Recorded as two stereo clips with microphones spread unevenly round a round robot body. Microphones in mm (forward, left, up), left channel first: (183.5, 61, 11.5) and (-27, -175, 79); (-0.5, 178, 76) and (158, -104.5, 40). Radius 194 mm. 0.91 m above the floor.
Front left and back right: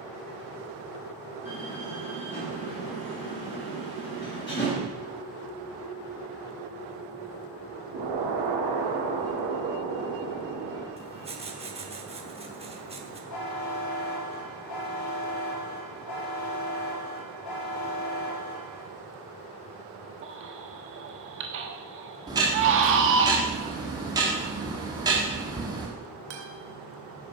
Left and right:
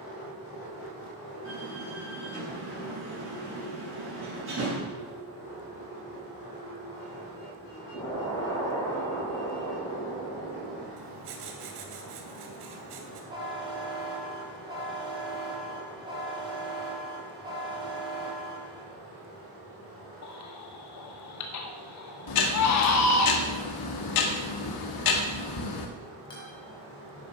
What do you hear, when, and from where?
1.4 s a door slam: 10° right, 9 m
7.9 s an explosion: 160° right, 5.5 m
11.0 s writing: 60° right, 2.5 m
13.3 s a buzzer: 15° left, 7.5 m
20.2 s a baby crying: 165° left, 1.5 m
22.3 s ticking: 145° left, 2 m
26.3 s a guitar: 165° right, 2.5 m